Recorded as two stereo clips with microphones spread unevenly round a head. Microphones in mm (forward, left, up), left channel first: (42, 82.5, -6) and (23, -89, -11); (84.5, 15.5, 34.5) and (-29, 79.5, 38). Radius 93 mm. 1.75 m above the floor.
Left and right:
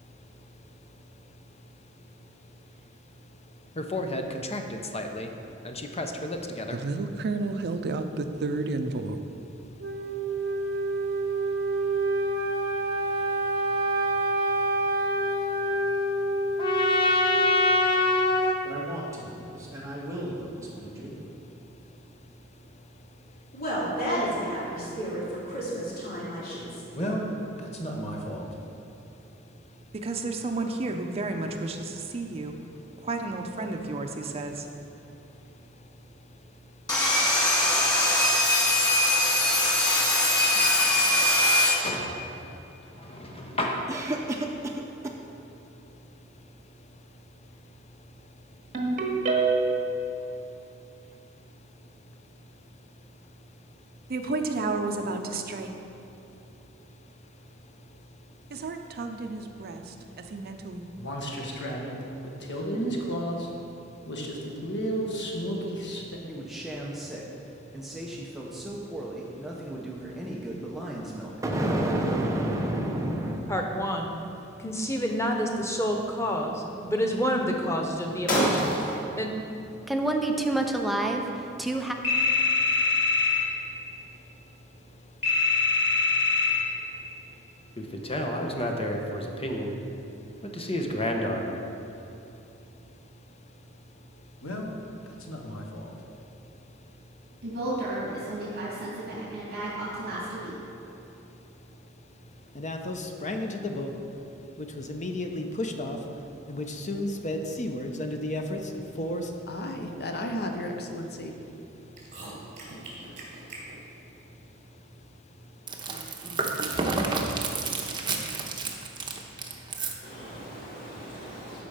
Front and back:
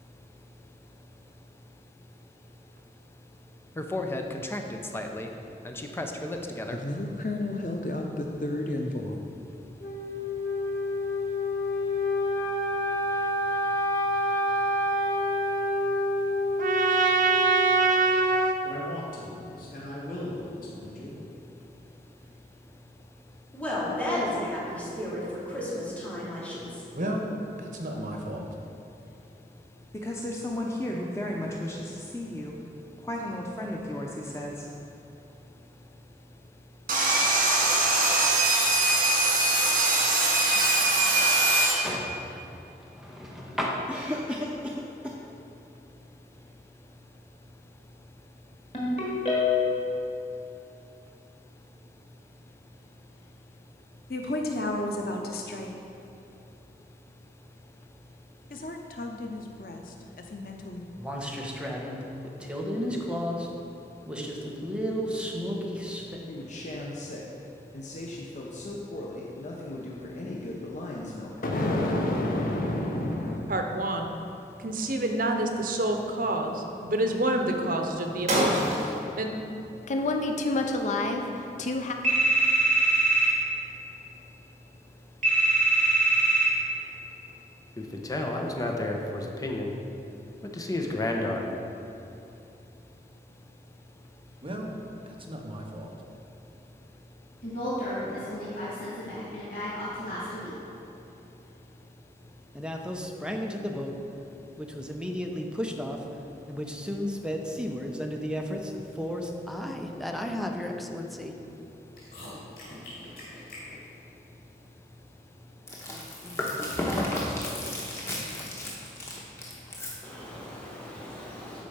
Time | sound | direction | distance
3.8 | a man speaking | 40° left | 0.8 m
6.7 | a woman speaking | 80° right | 0.6 m
9.8 | a flute | 65° right | 1.3 m
16.6 | a trumpet | 145° left | 0.6 m
18.6 | a man speaking | 25° right | 2.5 m
23.5 | a woman speaking | 50° left | 3.5 m
26.9 | a man speaking | 135° left | 1.4 m
29.9 | a woman speaking | 95° right | 0.6 m
36.9 | sawing | 150° left | 1.6 m
41.8 | a drawer | 70° left | 1.0 m
43.9 | a cough | 145° right | 0.6 m
48.7 | a ringtone | 75° right | 1.5 m
54.1 | a woman speaking | 65° right | 0.9 m
58.5 | a woman speaking | 65° right | 0.8 m
61.0 | a man speaking | 70° left | 1.6 m
66.3 | a man speaking | 5° right | 0.9 m
71.4 | an explosion | 25° right | 1.0 m
73.5 | a woman speaking | 160° left | 0.7 m
78.3 | breaking glass | 125° left | 2.0 m
79.9 | a woman speaking | 5° right | 0.7 m
82.0 | a phone ringing | 125° left | 3.5 m
87.8 | a man speaking | 30° left | 1.1 m
94.4 | a man speaking | 100° left | 1.4 m
97.4 | a woman speaking | 65° right | 3 m
102.5 | a man speaking | 70° left | 0.8 m
109.5 | a woman speaking | 60° left | 0.9 m
112.0 | chewing | 55° right | 3.5 m
115.7 | chewing | 85° right | 0.9 m
120.0 | a bird | 50° left | 2.5 m